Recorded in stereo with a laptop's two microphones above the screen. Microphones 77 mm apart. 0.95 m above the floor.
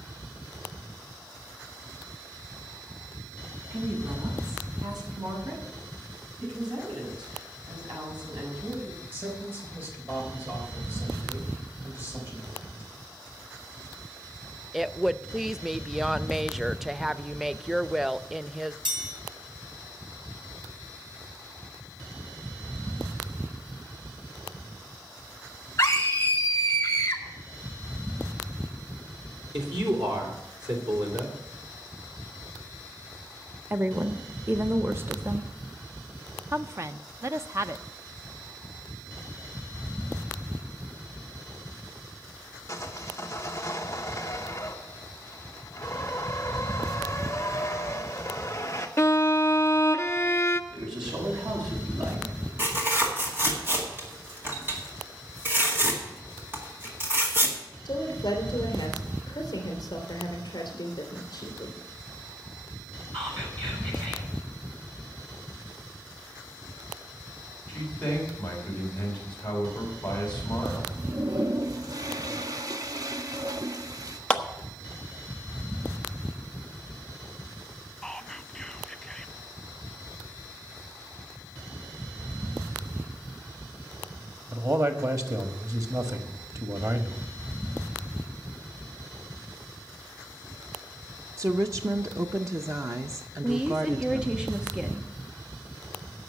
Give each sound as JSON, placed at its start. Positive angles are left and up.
{"t": 3.7, "sound": "a woman speaking", "side_deg": -80, "distance_m": 6.5}
{"t": 6.4, "sound": "a woman speaking", "side_deg": -85, "distance_m": 7.0}
{"t": 9.0, "sound": "a man speaking", "side_deg": -25, "distance_m": 3.5}
{"t": 14.7, "sound": "a woman speaking", "side_deg": -5, "distance_m": 0.5}
{"t": 18.9, "sound": "a chime", "side_deg": -90, "distance_m": 6.5}
{"t": 25.8, "sound": "a scream", "side_deg": 30, "distance_m": 1.3}
{"t": 29.5, "sound": "a man speaking", "side_deg": -75, "distance_m": 3.5}
{"t": 33.7, "sound": "a woman speaking", "side_deg": -30, "distance_m": 0.9}
{"t": 36.5, "sound": "a woman speaking", "side_deg": -40, "distance_m": 0.5}
{"t": 42.7, "sound": "sawing", "side_deg": 35, "distance_m": 0.9}
{"t": 49.0, "sound": "a violin", "side_deg": 35, "distance_m": 0.5}
{"t": 50.7, "sound": "a man speaking", "side_deg": -85, "distance_m": 6.5}
{"t": 52.6, "sound": "tearing paper", "side_deg": -30, "distance_m": 1.9}
{"t": 57.9, "sound": "a woman speaking", "side_deg": 65, "distance_m": 3.0}
{"t": 63.1, "sound": "whispering", "side_deg": -70, "distance_m": 5.0}
{"t": 67.7, "sound": "a man speaking", "side_deg": 20, "distance_m": 3.0}
{"t": 71.0, "sound": "a toilet flushing", "side_deg": -50, "distance_m": 0.6}
{"t": 74.3, "sound": "a clap", "side_deg": 15, "distance_m": 0.7}
{"t": 78.0, "sound": "whispering", "side_deg": 5, "distance_m": 0.8}
{"t": 84.5, "sound": "a man speaking", "side_deg": -45, "distance_m": 1.5}
{"t": 91.4, "sound": "a woman speaking", "side_deg": -45, "distance_m": 0.7}
{"t": 93.4, "sound": "a woman speaking", "side_deg": -10, "distance_m": 0.6}